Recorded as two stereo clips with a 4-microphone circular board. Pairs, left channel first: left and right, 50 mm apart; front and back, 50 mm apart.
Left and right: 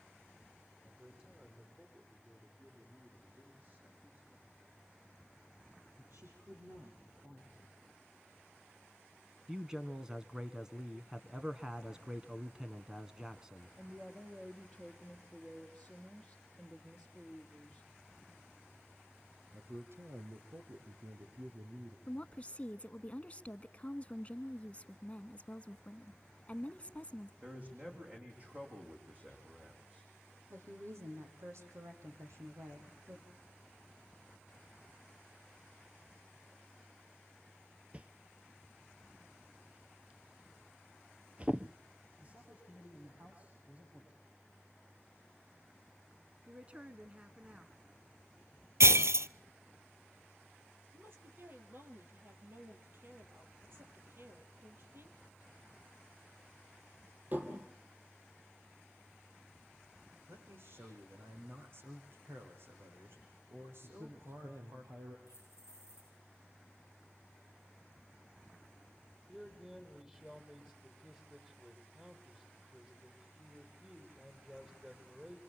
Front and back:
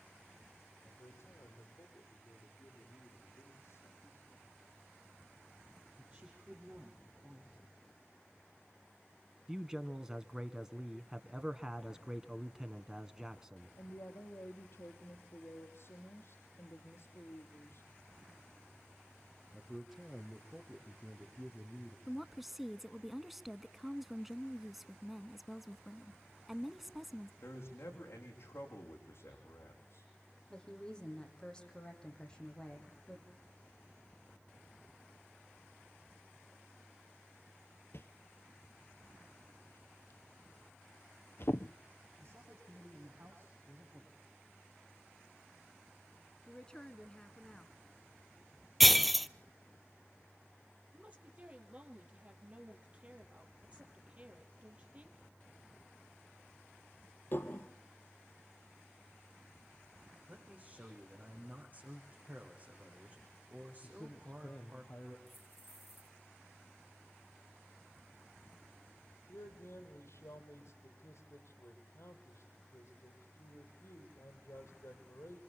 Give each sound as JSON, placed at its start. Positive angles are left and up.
{"t": 0.8, "sound": "a man speaking", "azimuth_deg": -20, "distance_m": 9.0}
{"t": 6.0, "sound": "a woman speaking", "azimuth_deg": -120, "distance_m": 5.0}
{"t": 9.5, "sound": "a man speaking", "azimuth_deg": -135, "distance_m": 1.1}
{"t": 13.8, "sound": "a woman speaking", "azimuth_deg": -15, "distance_m": 2.5}
{"t": 19.5, "sound": "a man speaking", "azimuth_deg": -95, "distance_m": 2.5}
{"t": 22.1, "sound": "a woman speaking", "azimuth_deg": 100, "distance_m": 1.1}
{"t": 27.4, "sound": "a man speaking", "azimuth_deg": -35, "distance_m": 7.5}
{"t": 30.5, "sound": "a woman speaking", "azimuth_deg": -75, "distance_m": 5.5}
{"t": 37.9, "sound": "a whoosh", "azimuth_deg": -25, "distance_m": 0.6}
{"t": 42.2, "sound": "a man speaking", "azimuth_deg": -150, "distance_m": 7.0}
{"t": 46.5, "sound": "a woman speaking", "azimuth_deg": -60, "distance_m": 1.1}
{"t": 48.8, "sound": "breaking glass", "azimuth_deg": -90, "distance_m": 0.7}
{"t": 50.9, "sound": "a woman speaking", "azimuth_deg": -120, "distance_m": 4.5}
{"t": 57.3, "sound": "dishes clattering", "azimuth_deg": -40, "distance_m": 3.0}
{"t": 60.3, "sound": "a man speaking", "azimuth_deg": -125, "distance_m": 8.5}
{"t": 63.8, "sound": "a man speaking", "azimuth_deg": -65, "distance_m": 4.5}
{"t": 65.3, "sound": "keys jangling", "azimuth_deg": -95, "distance_m": 9.5}
{"t": 69.3, "sound": "a man speaking", "azimuth_deg": -15, "distance_m": 5.0}